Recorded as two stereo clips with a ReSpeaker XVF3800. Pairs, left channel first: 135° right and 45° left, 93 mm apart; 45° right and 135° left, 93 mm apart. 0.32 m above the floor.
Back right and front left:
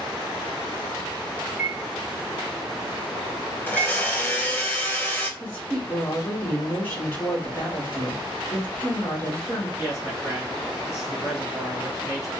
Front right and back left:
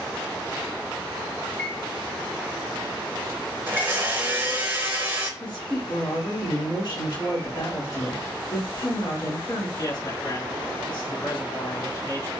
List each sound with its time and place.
1.5 s a microwave: 10° right, 1.0 m
3.7 s a blender: straight behind, 0.9 m
5.4 s a woman speaking: 70° right, 1.9 m
9.8 s a man speaking: 35° right, 2 m